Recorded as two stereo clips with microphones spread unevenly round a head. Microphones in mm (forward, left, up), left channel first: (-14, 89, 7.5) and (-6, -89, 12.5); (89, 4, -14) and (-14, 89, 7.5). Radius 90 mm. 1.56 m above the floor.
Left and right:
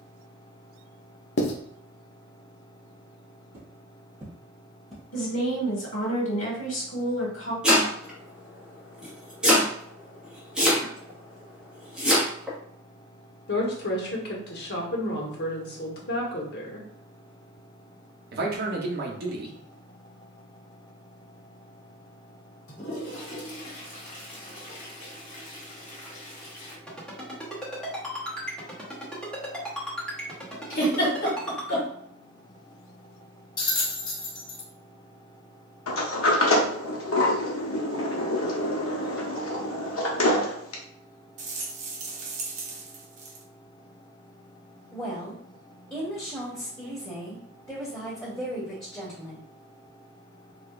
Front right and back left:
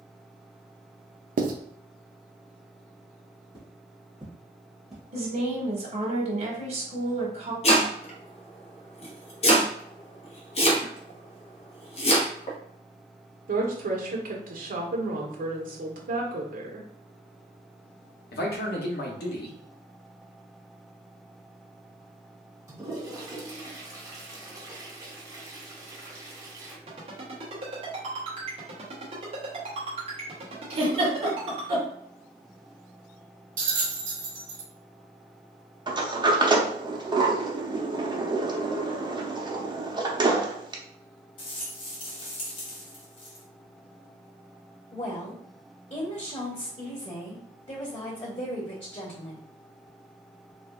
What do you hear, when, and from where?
1.4 s writing: 120° left, 0.6 m
3.5 s footsteps: 150° right, 2.0 m; by 5.0 s straight behind, 1.6 m
5.1 s a woman speaking: 115° left, 1.4 m
7.6 s chopping: 5° right, 1.1 m
13.5 s a woman speaking: 125° left, 1.1 m
18.3 s a man speaking: 50° right, 0.9 m
22.7 s a toilet flushing: 95° left, 1.5 m
26.9 s a ringtone: straight behind, 1.3 m
30.7 s a giggle: 120° left, 1.8 m
33.6 s a bell: 135° left, 1.4 m
35.9 s a sliding door: 80° left, 0.8 m
41.4 s a rattle: 85° right, 0.8 m
44.9 s a woman speaking: 10° left, 1.9 m